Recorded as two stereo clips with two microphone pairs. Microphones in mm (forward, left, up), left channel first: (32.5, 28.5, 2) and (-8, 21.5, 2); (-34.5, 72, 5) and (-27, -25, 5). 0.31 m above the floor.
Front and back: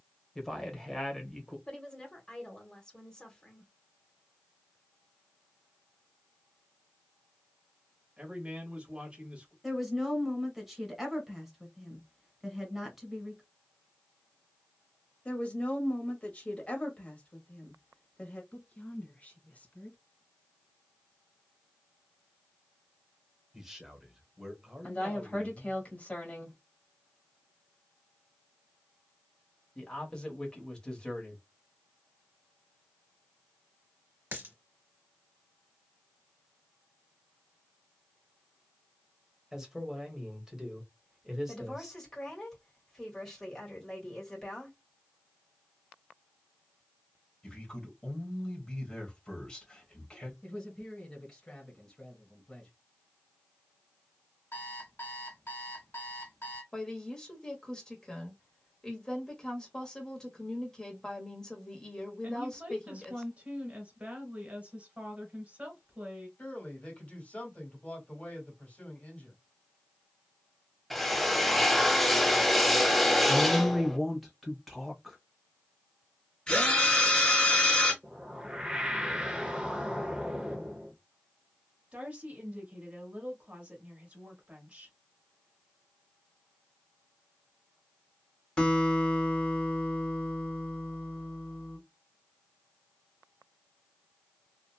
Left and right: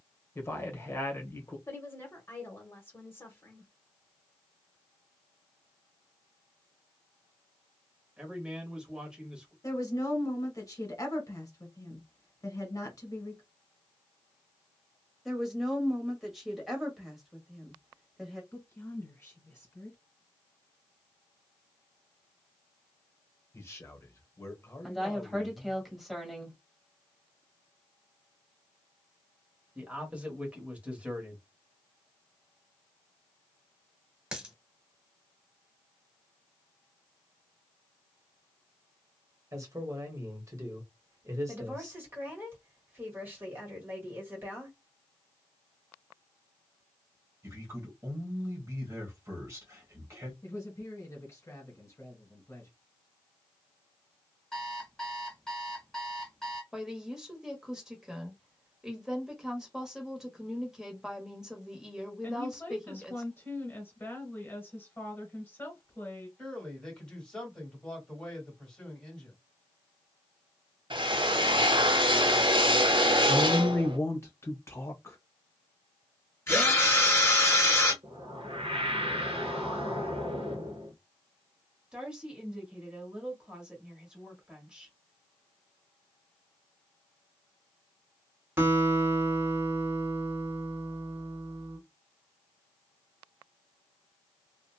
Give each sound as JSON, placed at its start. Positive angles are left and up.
{"t": 0.3, "sound": "a man speaking", "azimuth_deg": 80, "distance_m": 1.0}
{"t": 1.7, "sound": "a woman speaking", "azimuth_deg": 55, "distance_m": 1.0}
{"t": 8.2, "sound": "a man speaking", "azimuth_deg": -160, "distance_m": 0.9}
{"t": 9.6, "sound": "a woman speaking", "azimuth_deg": 105, "distance_m": 1.2}
{"t": 15.2, "sound": "a woman speaking", "azimuth_deg": 0, "distance_m": 1.0}
{"t": 18.5, "sound": "a woman speaking", "azimuth_deg": 40, "distance_m": 1.9}
{"t": 23.5, "sound": "a man speaking", "azimuth_deg": 115, "distance_m": 1.0}
{"t": 24.8, "sound": "a woman speaking", "azimuth_deg": 5, "distance_m": 1.7}
{"t": 29.8, "sound": "a man speaking", "azimuth_deg": -25, "distance_m": 1.2}
{"t": 34.3, "sound": "a dropped coin", "azimuth_deg": -165, "distance_m": 1.1}
{"t": 39.5, "sound": "a man speaking", "azimuth_deg": -95, "distance_m": 1.1}
{"t": 41.5, "sound": "a woman speaking", "azimuth_deg": -55, "distance_m": 1.6}
{"t": 47.4, "sound": "a man speaking", "azimuth_deg": -50, "distance_m": 1.4}
{"t": 50.4, "sound": "a man speaking", "azimuth_deg": 75, "distance_m": 1.3}
{"t": 54.5, "sound": "an alarm clock", "azimuth_deg": 15, "distance_m": 1.2}
{"t": 56.7, "sound": "a woman speaking", "azimuth_deg": -10, "distance_m": 1.1}
{"t": 62.2, "sound": "a woman speaking", "azimuth_deg": 150, "distance_m": 1.6}
{"t": 66.4, "sound": "a man speaking", "azimuth_deg": 20, "distance_m": 1.8}
{"t": 70.9, "sound": "a drill", "azimuth_deg": -70, "distance_m": 0.5}
{"t": 73.3, "sound": "a man speaking", "azimuth_deg": 95, "distance_m": 1.3}
{"t": 76.5, "sound": "a drill", "azimuth_deg": 60, "distance_m": 1.8}
{"t": 78.0, "sound": "a whoosh", "azimuth_deg": -100, "distance_m": 0.8}
{"t": 81.9, "sound": "a woman speaking", "azimuth_deg": -160, "distance_m": 1.2}
{"t": 88.6, "sound": "a guitar", "azimuth_deg": -40, "distance_m": 1.9}